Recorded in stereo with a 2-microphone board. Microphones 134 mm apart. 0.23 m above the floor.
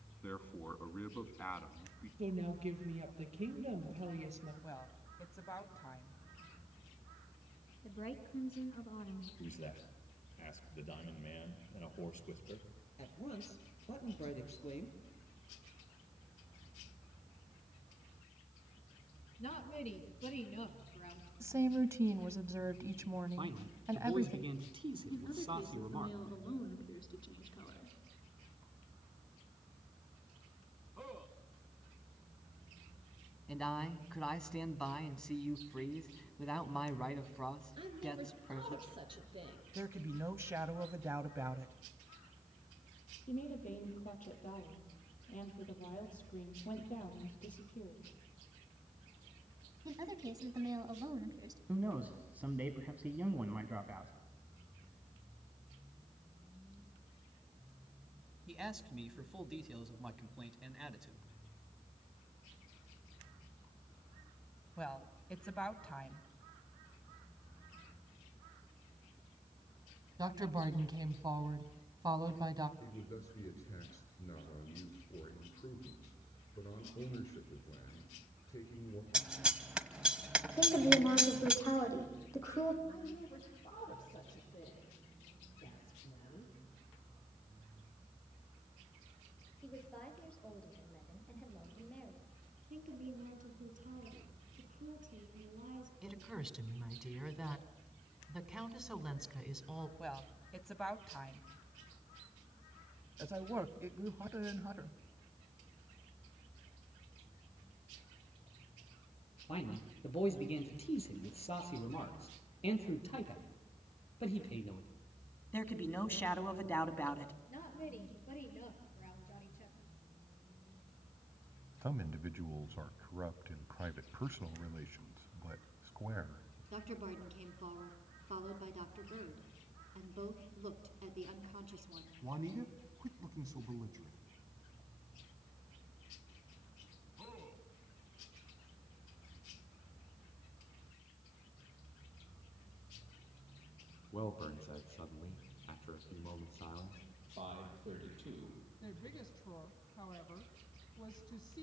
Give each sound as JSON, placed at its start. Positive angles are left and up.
{"t": 0.2, "sound": "a man speaking", "side_deg": 15, "distance_m": 1.7}
{"t": 2.2, "sound": "a woman speaking", "side_deg": -55, "distance_m": 4.5}
{"t": 4.6, "sound": "a woman speaking", "side_deg": 25, "distance_m": 1.7}
{"t": 7.8, "sound": "a woman speaking", "side_deg": 50, "distance_m": 3.0}
{"t": 9.4, "sound": "a man speaking", "side_deg": 65, "distance_m": 3.5}
{"t": 13.0, "sound": "a woman speaking", "side_deg": 55, "distance_m": 3.5}
{"t": 19.4, "sound": "a woman speaking", "side_deg": 60, "distance_m": 3.0}
{"t": 21.4, "sound": "a woman speaking", "side_deg": -20, "distance_m": 1.0}
{"t": 23.4, "sound": "a man speaking", "side_deg": -40, "distance_m": 1.9}
{"t": 25.1, "sound": "a woman speaking", "side_deg": 35, "distance_m": 3.0}
{"t": 31.0, "sound": "a man speaking", "side_deg": -5, "distance_m": 1.7}
{"t": 33.5, "sound": "a man speaking", "side_deg": 5, "distance_m": 1.5}
{"t": 37.8, "sound": "a woman speaking", "side_deg": -40, "distance_m": 4.0}
{"t": 39.8, "sound": "a man speaking", "side_deg": -20, "distance_m": 1.1}
{"t": 43.3, "sound": "a woman speaking", "side_deg": 70, "distance_m": 6.0}
{"t": 49.9, "sound": "a woman speaking", "side_deg": -30, "distance_m": 1.7}
{"t": 51.7, "sound": "a man speaking", "side_deg": -10, "distance_m": 1.8}
{"t": 58.5, "sound": "a man speaking", "side_deg": -5, "distance_m": 1.7}
{"t": 64.8, "sound": "a woman speaking", "side_deg": 5, "distance_m": 1.5}
{"t": 70.2, "sound": "a woman speaking", "side_deg": -30, "distance_m": 1.9}
{"t": 72.8, "sound": "a man speaking", "side_deg": 40, "distance_m": 3.5}
{"t": 79.1, "sound": "scissors", "side_deg": -5, "distance_m": 1.2}
{"t": 80.6, "sound": "a woman speaking", "side_deg": 20, "distance_m": 6.5}
{"t": 82.9, "sound": "a woman speaking", "side_deg": 60, "distance_m": 8.0}
{"t": 89.6, "sound": "a woman speaking", "side_deg": 10, "distance_m": 5.5}
{"t": 92.7, "sound": "a woman speaking", "side_deg": -75, "distance_m": 6.0}
{"t": 96.0, "sound": "a woman speaking", "side_deg": -5, "distance_m": 2.0}
{"t": 100.0, "sound": "a woman speaking", "side_deg": 5, "distance_m": 1.5}
{"t": 103.2, "sound": "a man speaking", "side_deg": -20, "distance_m": 1.0}
{"t": 109.5, "sound": "a man speaking", "side_deg": 50, "distance_m": 3.5}
{"t": 115.5, "sound": "a man speaking", "side_deg": 15, "distance_m": 2.0}
{"t": 117.5, "sound": "a woman speaking", "side_deg": 75, "distance_m": 4.5}
{"t": 121.8, "sound": "a man speaking", "side_deg": -20, "distance_m": 0.9}
{"t": 126.7, "sound": "a woman speaking", "side_deg": -60, "distance_m": 2.5}
{"t": 132.2, "sound": "a man speaking", "side_deg": -25, "distance_m": 1.6}
{"t": 137.2, "sound": "a man speaking", "side_deg": -15, "distance_m": 2.0}
{"t": 144.1, "sound": "a man speaking", "side_deg": 50, "distance_m": 2.5}
{"t": 147.4, "sound": "a man speaking", "side_deg": -55, "distance_m": 8.0}
{"t": 148.8, "sound": "a woman speaking", "side_deg": 35, "distance_m": 1.8}